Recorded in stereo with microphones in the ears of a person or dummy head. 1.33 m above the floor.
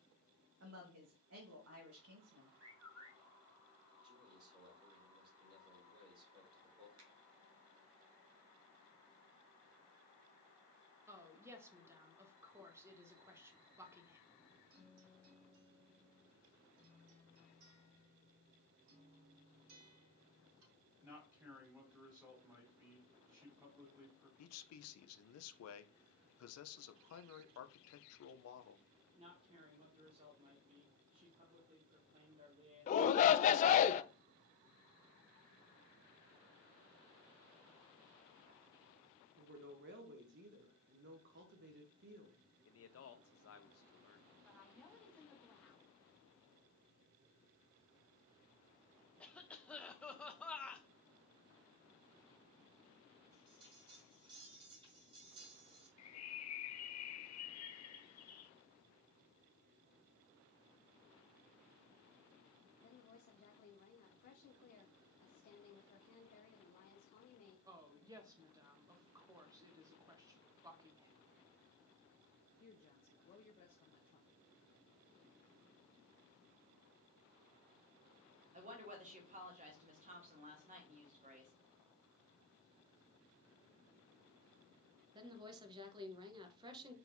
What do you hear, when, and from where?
0.6 s a woman speaking: 75° right (ahead or behind), 1.2 m
2.6 s a bird: 80° right, 1.8 m
4.0 s a man speaking: 30° right (ahead or behind), 2.5 m
7.0 s a finger snap: 70° right (ahead or behind), 1.3 m
11.1 s a woman speaking: 15° right (ahead or behind), 1.2 m
14.7 s a guitar: 85° right, 2.5 m
21.0 s a man speaking: 10° right (ahead or behind), 2.5 m
24.4 s a man speaking: 85° left, 0.6 m
29.2 s a man speaking: 30° right (ahead or behind), 0.7 m
32.9 s a shout: 35° left (ahead or behind), 0.6 m
39.4 s a woman speaking: 55° right (ahead or behind), 0.8 m
42.6 s a man speaking: 65° left (ahead or behind), 0.8 m
44.5 s a woman speaking: 5° left (ahead or behind), 1.6 m
49.2 s a cough: 10° left (ahead or behind), 0.7 m
53.3 s a bell: 30° right (ahead or behind), 2.5 m
56.0 s a bird: 80° left, 0.6 m
62.8 s a woman speaking: 50° left (ahead or behind), 0.6 m
67.7 s a woman speaking: 15° right (ahead or behind), 1.0 m
72.6 s a woman speaking: 40° left (ahead or behind), 0.8 m
78.5 s a woman speaking: 35° right (ahead or behind), 1.1 m
85.2 s a woman speaking: 25° right (ahead or behind), 0.9 m